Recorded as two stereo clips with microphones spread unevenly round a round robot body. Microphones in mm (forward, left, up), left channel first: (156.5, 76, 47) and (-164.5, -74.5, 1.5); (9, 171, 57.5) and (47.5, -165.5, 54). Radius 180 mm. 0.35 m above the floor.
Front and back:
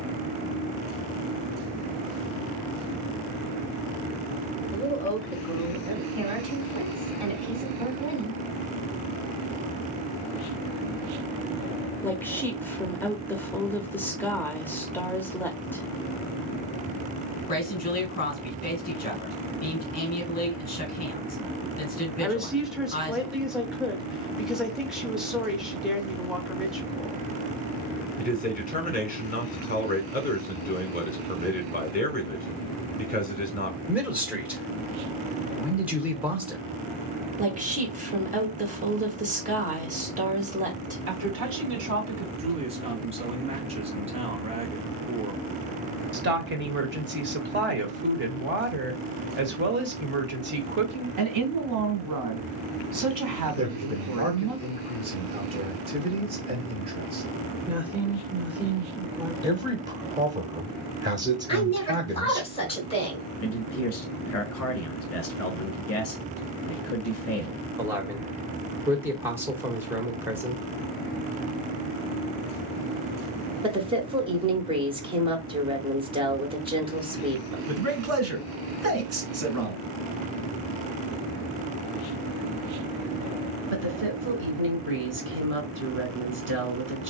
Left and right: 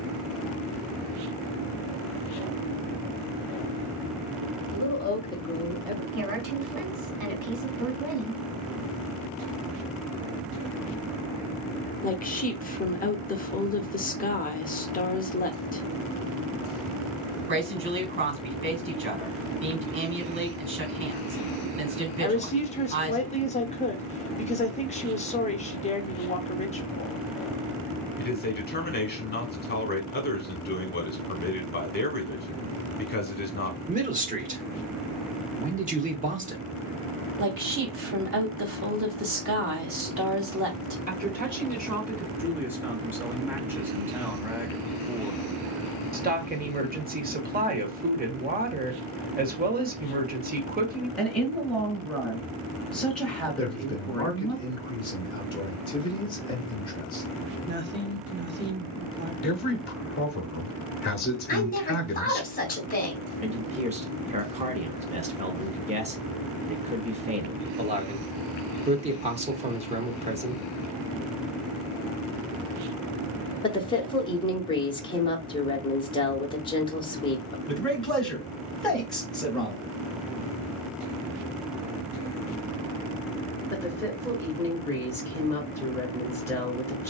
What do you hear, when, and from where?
4.7 s a woman speaking: 100° left, 1.3 m; by 6.0 s 130° right, 1.2 m
6.1 s a woman speaking: 85° right, 1.7 m
12.0 s a woman speaking: 120° left, 0.8 m
17.5 s a woman speaking: 40° right, 1.8 m
22.2 s a woman speaking: 135° left, 1.0 m
28.2 s a man speaking: 85° left, 1.3 m
33.9 s a man speaking: 95° right, 1.0 m
37.4 s a woman speaking: 105° right, 1.7 m
41.1 s a woman speaking: 145° right, 2 m
42.4 s a man speaking: 160° right, 0.8 m
46.1 s a woman speaking: 130° right, 1.1 m
51.2 s a woman speaking: 175° right, 1.8 m
53.6 s a man speaking: 160° left, 1.1 m
57.7 s a woman speaking: 85° right, 0.9 m
59.4 s a man speaking: 140° left, 1.0 m
61.5 s a woman speaking: 95° left, 1.5 m
63.4 s a man speaking: 20° right, 1.2 m
67.8 s a man speaking: 105° right, 0.8 m
73.6 s a woman speaking: 160° left, 0.9 m
77.7 s a man speaking: 175° right, 2 m
83.7 s a woman speaking: 175° left, 1.9 m